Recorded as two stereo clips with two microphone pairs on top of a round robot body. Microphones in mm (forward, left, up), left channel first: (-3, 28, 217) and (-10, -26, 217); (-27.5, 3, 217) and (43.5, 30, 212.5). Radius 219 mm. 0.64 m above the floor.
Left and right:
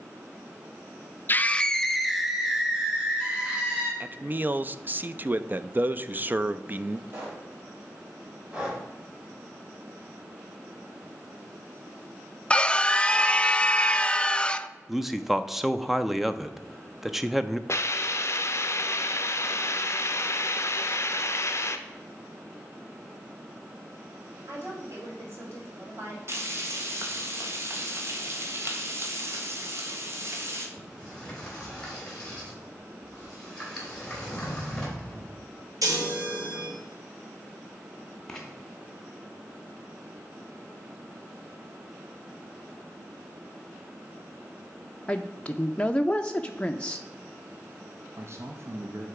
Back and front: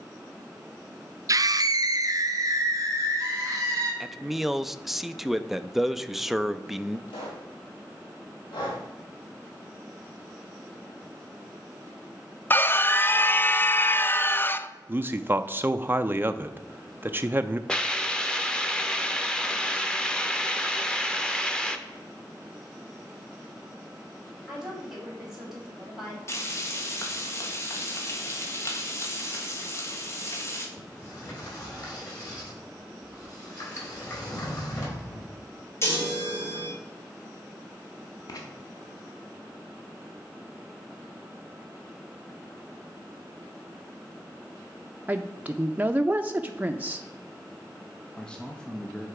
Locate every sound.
1.3 s a scream: 40° left, 0.6 m; by 3.9 s 30° right, 2.5 m
4.0 s a man speaking: 60° right, 0.5 m
7.1 s a pop: 150° right, 0.6 m
8.5 s breathing: 170° right, 0.9 m
12.5 s a scream: 145° left, 0.6 m
14.9 s a man speaking: 15° right, 0.6 m
17.7 s a hiss: 120° left, 0.6 m
24.5 s a woman speaking: 65° right, 3.5 m
26.3 s frying: 110° right, 1.7 m
30.8 s a sliding door: 160° left, 3.5 m
35.8 s a chime: 100° right, 2.5 m
38.3 s writing: 160° left, 0.7 m
45.1 s a woman speaking: 40° left, 0.7 m
48.2 s a man speaking: 80° right, 0.9 m